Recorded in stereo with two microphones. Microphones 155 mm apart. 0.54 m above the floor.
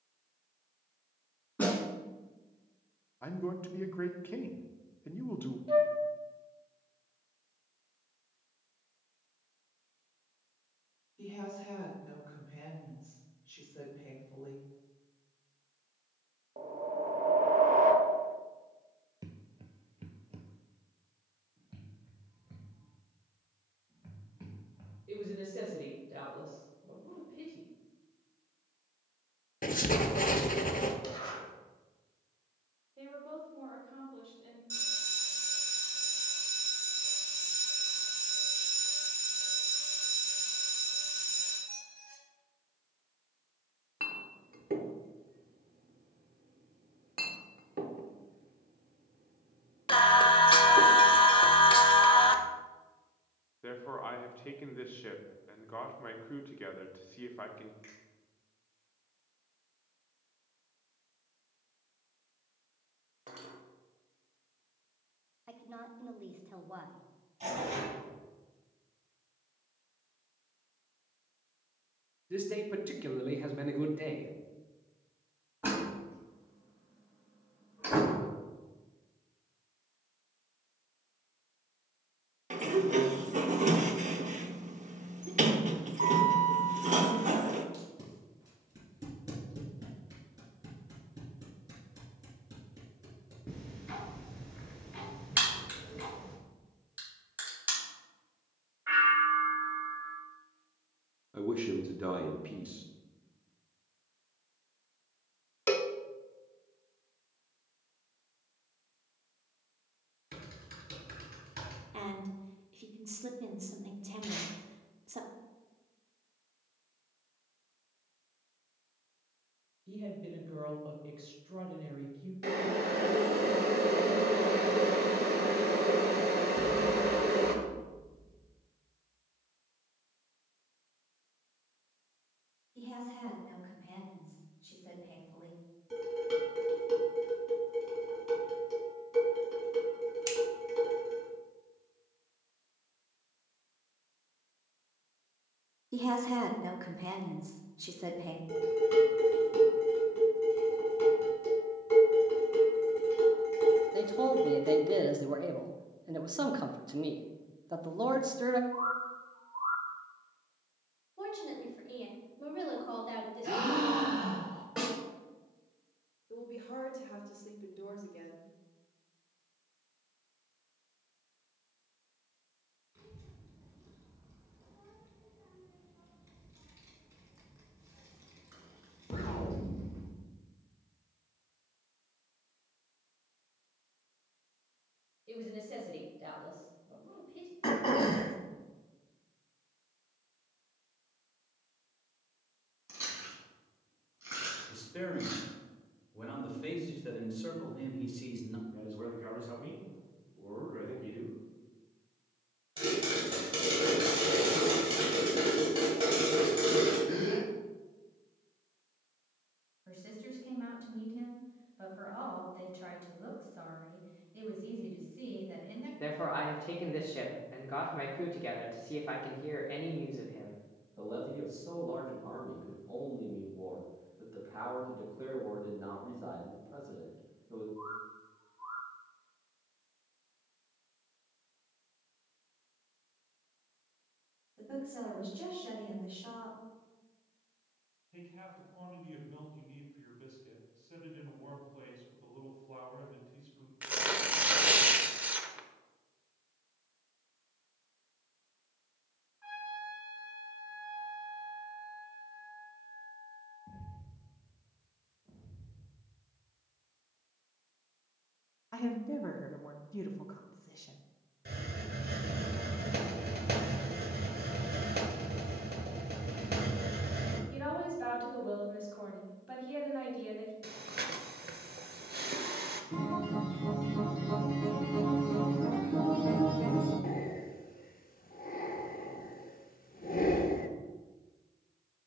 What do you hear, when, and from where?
1.6 s a snare drum: 10° left (ahead or behind), 2 m
3.2 s a man speaking: 10° left (ahead or behind), 0.7 m
5.7 s a flute: 30° right (ahead or behind), 0.8 m
11.2 s a woman speaking: 15° left (ahead or behind), 2.5 m
16.6 s a whoosh: 50° right (ahead or behind), 0.6 m
19.2 s footsteps: 25° right (ahead or behind), 0.6 m; by 25.0 s 20° right (ahead or behind), 3.5 m
25.1 s a woman speaking: 55° right (ahead or behind), 1.7 m
29.6 s writing: 55° left (ahead or behind), 0.7 m
31.0 s a zipper: 30° left (ahead or behind), 1.4 m
33.0 s a woman speaking: 35° right (ahead or behind), 2 m
34.7 s a bell: 15° left (ahead or behind), 3.5 m
41.7 s a squeak: 15° right (ahead or behind), 1.7 m
44.0 s a clink: 65° right (ahead or behind), 0.6 m
49.9 s singing: 30° left (ahead or behind), 0.6 m
53.6 s a man speaking: 10° left (ahead or behind), 0.7 m
57.8 s a finger snap: 15° right (ahead or behind), 2.5 m
63.3 s cutlery clinking: 45° right (ahead or behind), 1.4 m
65.5 s a woman speaking: 10° right (ahead or behind), 0.9 m
67.4 s tearing paper: 45° right (ahead or behind), 3 m
72.3 s a man speaking: 10° right (ahead or behind), 1.0 m
75.6 s a door slam: 15° right (ahead or behind), 2.0 m
82.5 s a sliding door: 50° right (ahead or behind), 0.6 m
87.7 s tape being pulled: 25° right (ahead or behind), 3 m
93.5 s ticking: 10° left (ahead or behind), 2.5 m
95.4 s a crack: 10° right (ahead or behind), 3 m
98.9 s a bell: 15° right (ahead or behind), 3.5 m
101.3 s a man speaking: 10° right (ahead or behind), 0.7 m
105.7 s a cowbell: 10° left (ahead or behind), 0.5 m
110.3 s typing on a keyboard: 70° right (ahead or behind), 2.5 m
111.9 s a woman speaking: 40° right (ahead or behind), 0.9 m
114.2 s tape being pulled: 25° left (ahead or behind), 2.5 m
119.9 s a woman speaking: 35° right (ahead or behind), 2 m
122.4 s boiling: 85° right, 1.1 m
126.5 s an explosion: 15° right (ahead or behind), 1.6 m
132.8 s a woman speaking: 15° left (ahead or behind), 3.5 m
135.9 s dishes clattering: centre (ahead or behind), 3.5 m
140.3 s scissors: 25° right (ahead or behind), 1.1 m
145.9 s a woman speaking: 20° right (ahead or behind), 0.8 m
148.5 s dishes clattering: 15° left (ahead or behind), 3.5 m
153.9 s a man speaking: 25° right (ahead or behind), 0.7 m
158.7 s a bird: 55° right (ahead or behind), 3 m
161.2 s a woman speaking: 25° left (ahead or behind), 2.5 m
163.4 s a gasp: 70° right (ahead or behind), 2.5 m
164.8 s a snare drum: 5° right (ahead or behind), 3 m
166.3 s a woman speaking: 50° left (ahead or behind), 1.0 m
172.9 s a child speaking: 15° right (ahead or behind), 3 m
179.1 s an explosion: 40° left (ahead or behind), 1.0 m
185.3 s a woman speaking: 35° right (ahead or behind), 2 m
187.6 s throat clearing: 35° left (ahead or behind), 1.2 m
192.9 s chewing: 20° right (ahead or behind), 3 m
194.7 s a man speaking: centre (ahead or behind), 2 m
198.7 s a man speaking: 10° right (ahead or behind), 3.5 m
202.8 s a pop: 30° right (ahead or behind), 3.5 m
207.1 s a gasp: 20° right (ahead or behind), 3.5 m
209.9 s a woman speaking: 15° right (ahead or behind), 3 m
216.0 s a man speaking: 15° left (ahead or behind), 1.0 m
221.0 s a man speaking: 20° right (ahead or behind), 3 m
227.8 s a bird: 15° right (ahead or behind), 3 m
234.6 s a woman speaking: 10° right (ahead or behind), 3.5 m
238.1 s a man speaking: 50° right (ahead or behind), 2.5 m
243.8 s tearing paper: 10° right (ahead or behind), 0.5 m
249.4 s a trumpet: 5° right (ahead or behind), 3.5 m
253.7 s footsteps: 25° left (ahead or behind), 0.5 m; by 255.9 s 30° right (ahead or behind), 2.5 m
258.7 s a woman speaking: 20° left (ahead or behind), 0.6 m
261.4 s a hiss: 80° right, 0.9 m
267.5 s a woman speaking: 10° right (ahead or behind), 3 m
270.6 s breathing: 80° right, 0.7 m
272.9 s a guitar: 10° right (ahead or behind), 3 m
277.0 s breathing: 60° left (ahead or behind), 0.6 m